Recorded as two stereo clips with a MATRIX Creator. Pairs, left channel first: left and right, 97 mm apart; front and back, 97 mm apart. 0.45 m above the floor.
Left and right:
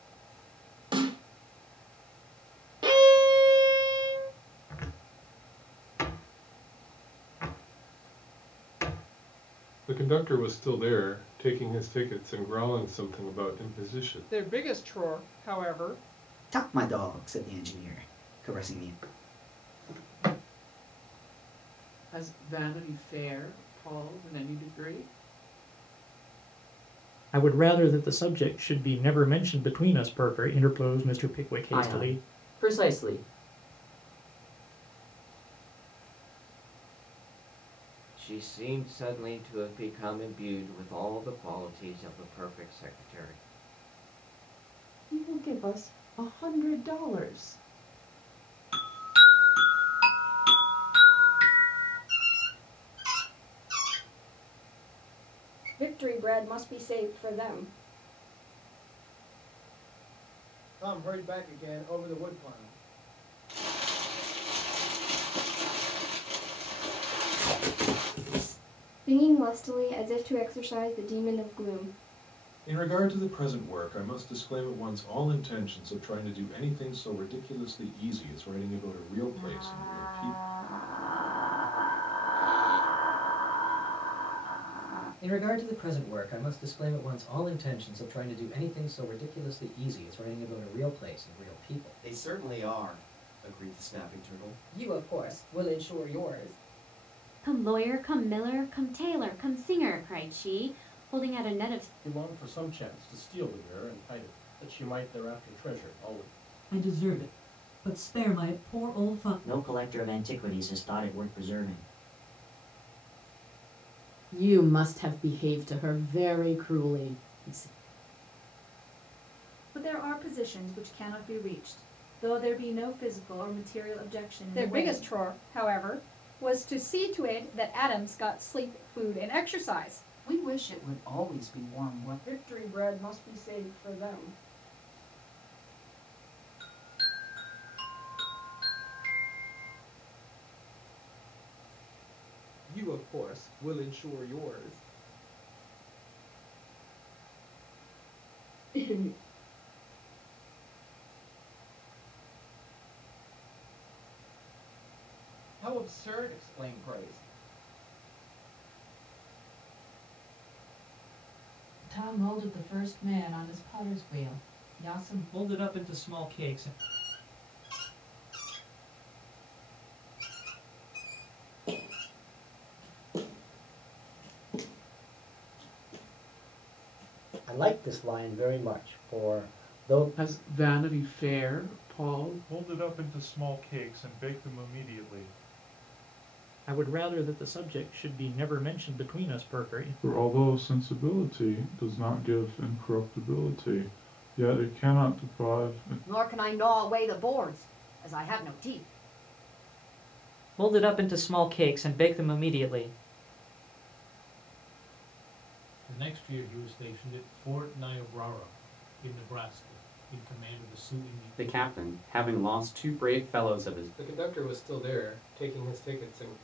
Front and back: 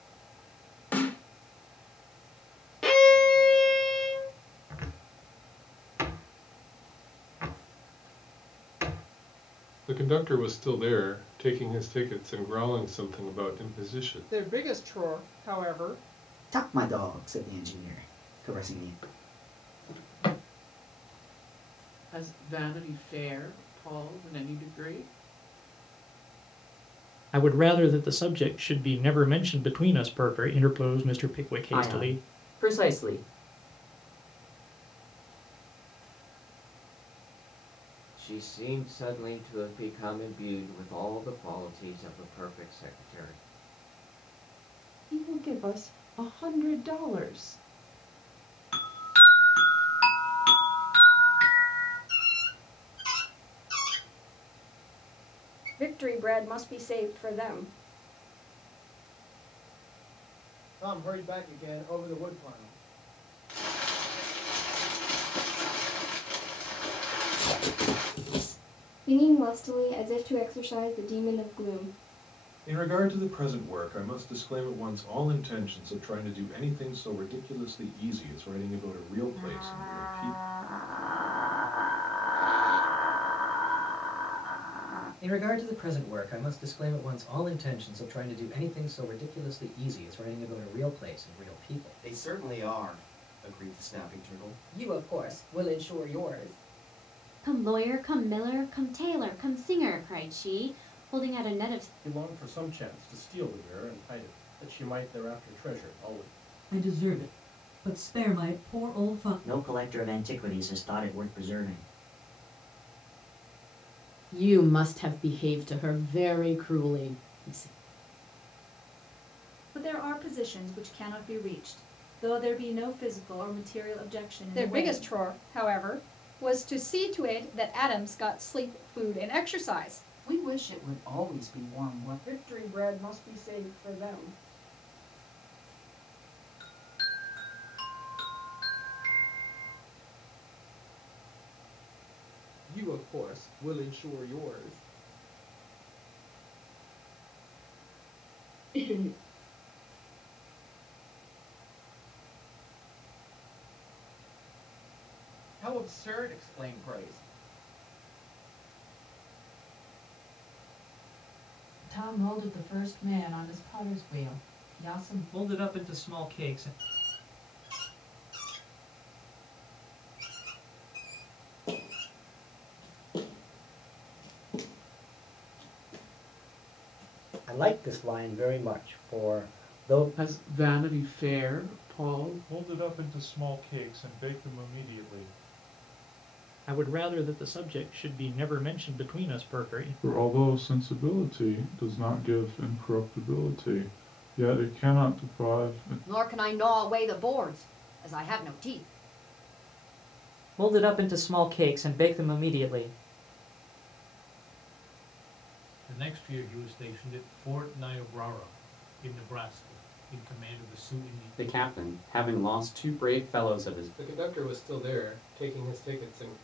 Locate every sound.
0.9 s a snare drum: 70° right, 0.5 m
2.8 s a violin: 85° right, 0.7 m
4.7 s a cupboard door: 130° left, 0.5 m
9.9 s a man speaking: 100° left, 1.2 m
14.3 s a woman speaking: 160° left, 0.9 m
16.5 s a man speaking: straight behind, 1.1 m
19.0 s a drawer: 35° right, 0.7 m
22.1 s a woman speaking: 60° left, 1.2 m
27.3 s a man speaking: 90° left, 0.8 m
31.7 s a man speaking: 55° left, 1.1 m
38.2 s a man speaking: 20° right, 0.9 m
45.1 s a woman speaking: 100° left, 1.2 m
48.7 s a chime: 80° right, 3 m
52.1 s a squeak: 40° right, 1.9 m
55.8 s a woman speaking: 90° right, 1.2 m
60.8 s a man speaking: 45° right, 2.5 m
63.5 s crumpling: 80° right, 1.9 m
67.1 s tape being pulled: 20° right, 0.9 m
69.1 s a woman speaking: straight ahead, 1.3 m
72.7 s a man speaking: 110° left, 2.0 m
79.3 s frying: 85° left, 1.2 m
85.2 s a man speaking: 90° left, 2 m
92.0 s a man speaking: 75° right, 2.5 m
94.7 s a woman speaking: 90° left, 1.9 m
97.4 s a woman speaking: 150° right, 1.0 m
102.0 s a man speaking: 125° left, 2 m
106.7 s a man speaking: 140° left, 3 m
109.4 s a man speaking: 110° left, 1.9 m
114.3 s a woman speaking: 75° right, 0.9 m
119.8 s a woman speaking: 95° left, 1.2 m
124.5 s a woman speaking: 65° left, 0.8 m
130.2 s a woman speaking: 135° left, 2.5 m
132.2 s a woman speaking: 130° left, 1.7 m
136.6 s a chime: 50° right, 2.5 m
142.7 s a woman speaking: 150° right, 0.9 m
148.7 s laughter: 95° left, 0.8 m
155.6 s a woman speaking: 90° right, 2 m
161.8 s a woman speaking: 50° right, 2.5 m
165.3 s a man speaking: 90° right, 2.5 m
166.8 s a squeak: 135° left, 1.6 m
171.7 s footsteps: 60° right, 1.5 m; by 177.4 s 90° left, 1.9 m
177.5 s a man speaking: 120° right, 1.3 m
180.2 s a woman speaking: 150° left, 0.8 m
182.5 s a man speaking: 155° right, 1.2 m
186.7 s a man speaking: 120° right, 0.7 m
190.0 s a man speaking: 50° left, 0.9 m
196.1 s a woman speaking: 75° left, 1.2 m
200.6 s a man speaking: 160° left, 0.8 m
205.9 s a man speaking: 95° right, 2.0 m
211.4 s a man speaking: 30° right, 1.1 m
214.0 s a man speaking: 150° left, 1.5 m